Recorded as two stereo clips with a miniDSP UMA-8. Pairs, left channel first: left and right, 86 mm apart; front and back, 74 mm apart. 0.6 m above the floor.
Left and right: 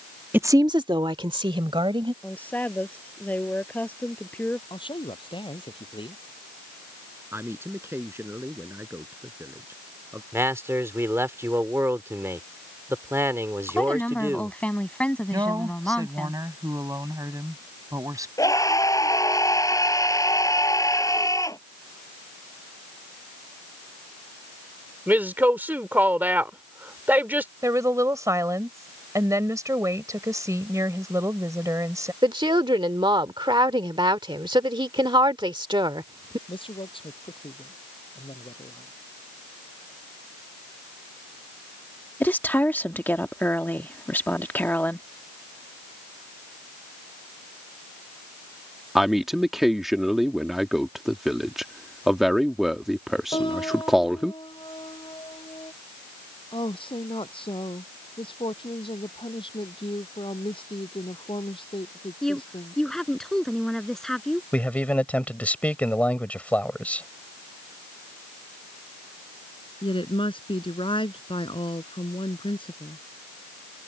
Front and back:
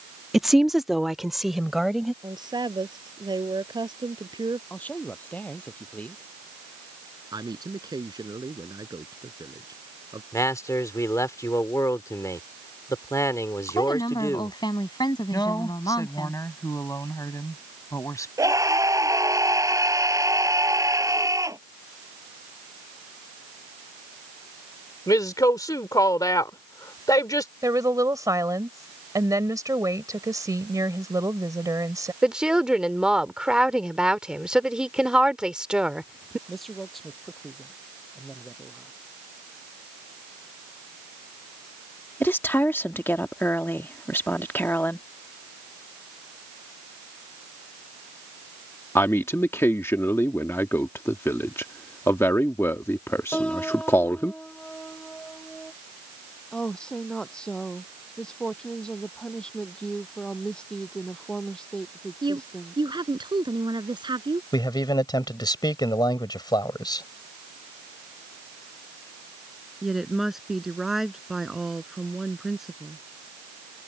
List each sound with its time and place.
0.3 s a woman speaking: 100° right; by 2.1 s 90° right
2.2 s a woman speaking: 160° left
4.7 s a man speaking: 70° left
7.3 s a man speaking: 155° right
10.3 s a man speaking: 35° right
13.7 s a woman speaking: 15° left
15.3 s a woman speaking: 45° right
18.4 s a scream: 140° left
25.1 s a woman speaking: 25° right
27.6 s a woman speaking: 140° right
32.2 s a woman speaking: 100° right
36.5 s a man speaking: 90° left
42.2 s a woman speaking: 40° left
49.0 s a man speaking: 5° right
53.3 s a piano: 75° left
56.5 s a woman speaking: 80° left
62.2 s a woman speaking: 175° left
64.5 s a man speaking: 15° left
69.8 s a woman speaking: 95° left